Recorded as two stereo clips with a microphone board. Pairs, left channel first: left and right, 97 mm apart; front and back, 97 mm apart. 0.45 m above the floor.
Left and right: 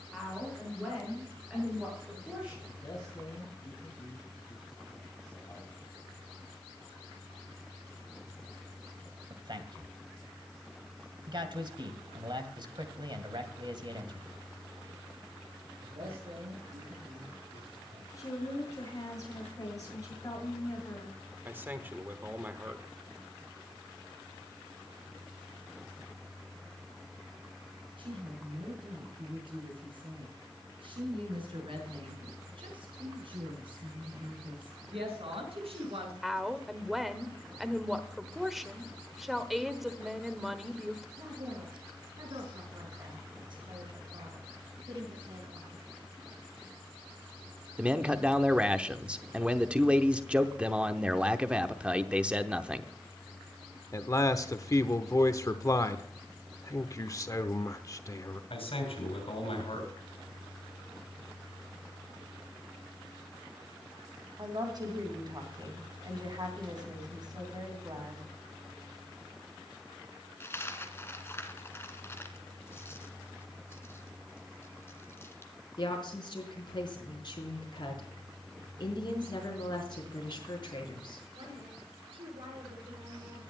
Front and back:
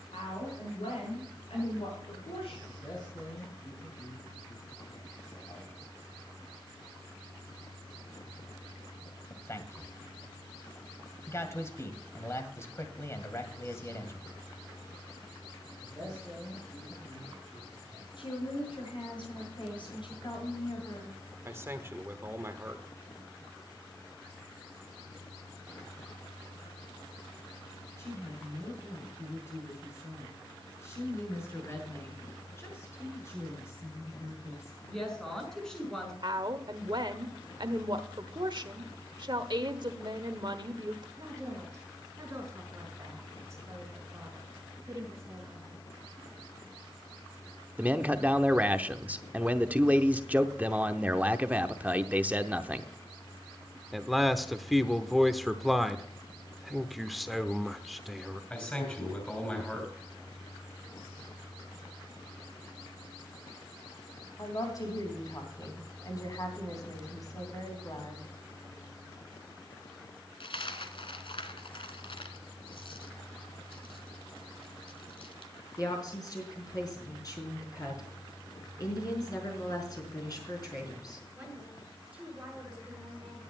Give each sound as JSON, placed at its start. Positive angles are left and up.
{"t": 0.1, "sound": "a woman speaking", "azimuth_deg": -5, "distance_m": 5.5}
{"t": 2.7, "sound": "a man speaking", "azimuth_deg": 40, "distance_m": 3.0}
{"t": 9.3, "sound": "a man speaking", "azimuth_deg": -60, "distance_m": 2.0}
{"t": 15.8, "sound": "a man speaking", "azimuth_deg": -85, "distance_m": 6.5}
{"t": 18.2, "sound": "a woman speaking", "azimuth_deg": 35, "distance_m": 7.5}
{"t": 21.4, "sound": "a man speaking", "azimuth_deg": -145, "distance_m": 1.3}
{"t": 28.0, "sound": "a woman speaking", "azimuth_deg": -65, "distance_m": 7.0}
{"t": 34.8, "sound": "a woman speaking", "azimuth_deg": -85, "distance_m": 6.0}
{"t": 36.2, "sound": "a woman speaking", "azimuth_deg": 180, "distance_m": 1.1}
{"t": 41.2, "sound": "a woman speaking", "azimuth_deg": -125, "distance_m": 4.5}
{"t": 47.8, "sound": "a man speaking", "azimuth_deg": -150, "distance_m": 0.7}
{"t": 53.9, "sound": "a man speaking", "azimuth_deg": 90, "distance_m": 0.8}
{"t": 58.5, "sound": "a man speaking", "azimuth_deg": 75, "distance_m": 5.5}
{"t": 64.4, "sound": "a woman speaking", "azimuth_deg": -50, "distance_m": 4.0}
{"t": 70.4, "sound": "a dropped coin", "azimuth_deg": 25, "distance_m": 1.2}
{"t": 75.8, "sound": "a woman speaking", "azimuth_deg": 50, "distance_m": 5.0}
{"t": 81.3, "sound": "a woman speaking", "azimuth_deg": -105, "distance_m": 7.5}